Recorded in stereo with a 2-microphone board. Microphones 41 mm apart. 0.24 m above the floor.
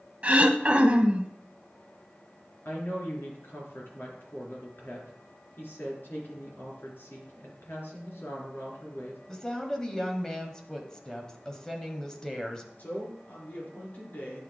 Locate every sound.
0.2 s throat clearing: 35° right (ahead or behind), 0.7 m
2.6 s a woman speaking: 70° left (ahead or behind), 3 m
9.3 s a woman speaking: 15° left (ahead or behind), 1.1 m
12.8 s a man speaking: 50° left (ahead or behind), 4 m